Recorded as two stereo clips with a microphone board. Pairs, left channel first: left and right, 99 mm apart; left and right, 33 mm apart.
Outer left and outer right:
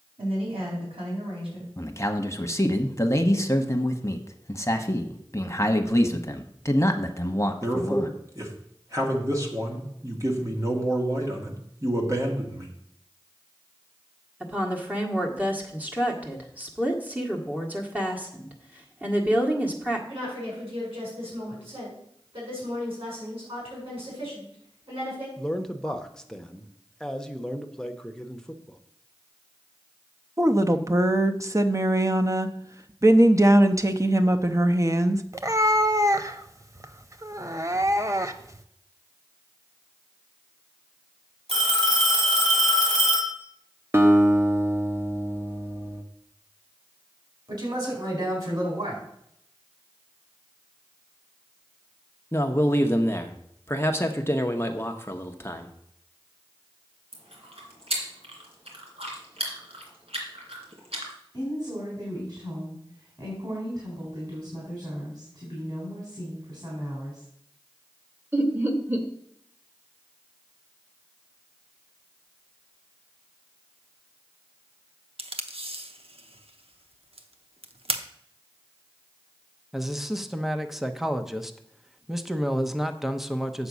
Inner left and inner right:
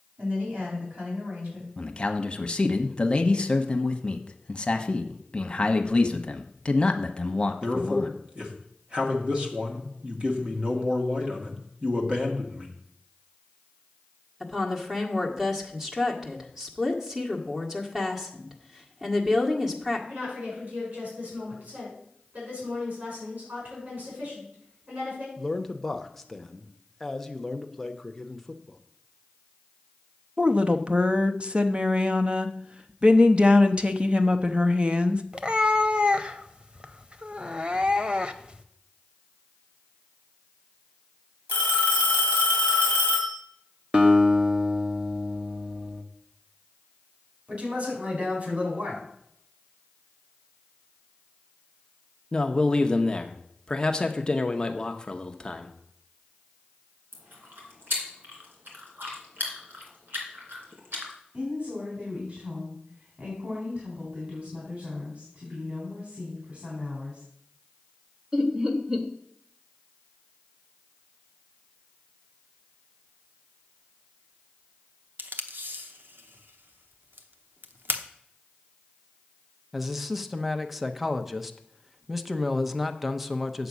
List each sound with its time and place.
0.2 s a woman speaking: 75° right (ahead or behind), 4.5 m
1.8 s a man speaking: 30° left (ahead or behind), 1.0 m
7.6 s a man speaking: 35° right (ahead or behind), 1.9 m
14.4 s a woman speaking: 15° right (ahead or behind), 1.7 m
20.1 s a woman speaking: 65° right (ahead or behind), 6.5 m
25.4 s a man speaking: 5° left (ahead or behind), 0.9 m
30.4 s a woman speaking: 35° right (ahead or behind), 0.7 m
35.3 s a cat meowing: 30° right (ahead or behind), 0.6 m
41.5 s a phone ringing: 85° right, 3 m
43.9 s a guitar: 25° right (ahead or behind), 0.9 m
47.5 s a man speaking: 50° right (ahead or behind), 4 m
52.3 s a man speaking: 25° left (ahead or behind), 0.8 m
57.1 s chewing: 80° right, 2.5 m
61.3 s a woman speaking: 45° right (ahead or behind), 3.5 m
68.3 s laughter: 25° right (ahead or behind), 1.4 m
75.2 s tape being pulled: 75° right (ahead or behind), 0.8 m
79.7 s a man speaking: 5° right (ahead or behind), 0.7 m